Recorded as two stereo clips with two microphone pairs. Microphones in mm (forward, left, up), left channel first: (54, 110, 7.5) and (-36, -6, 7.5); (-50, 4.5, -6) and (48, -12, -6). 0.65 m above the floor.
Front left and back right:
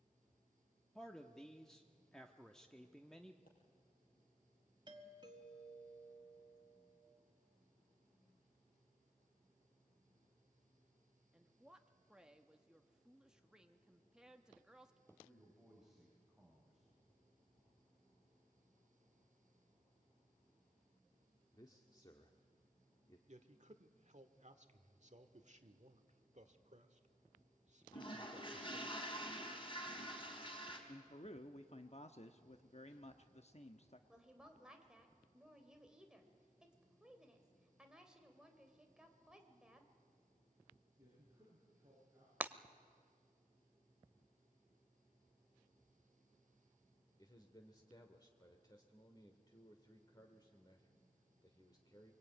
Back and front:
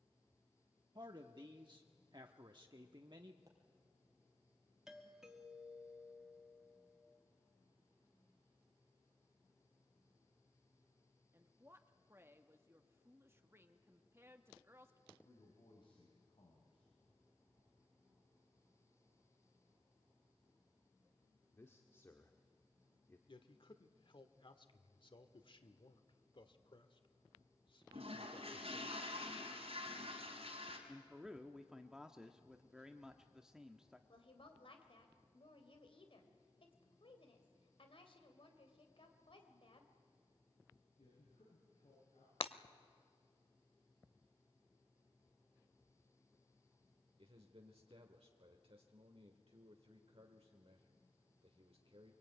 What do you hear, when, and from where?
0.9 s a man speaking: 30° right, 1.0 m
3.5 s a pop: 45° left, 5.5 m
4.9 s a doorbell: 90° right, 2 m
11.3 s a woman speaking: 40° right, 1.0 m
15.1 s a man speaking: 145° left, 4 m
21.5 s a man speaking: 110° left, 1.4 m
23.3 s a man speaking: 160° right, 1.5 m
27.9 s a toilet flushing: straight ahead, 4.5 m
30.9 s a man speaking: 75° left, 0.9 m
34.1 s a woman speaking: 145° left, 3 m
41.0 s a man speaking: 165° left, 9 m
42.4 s breaking glass: 150° left, 0.7 m
47.2 s a man speaking: 5° right, 1.7 m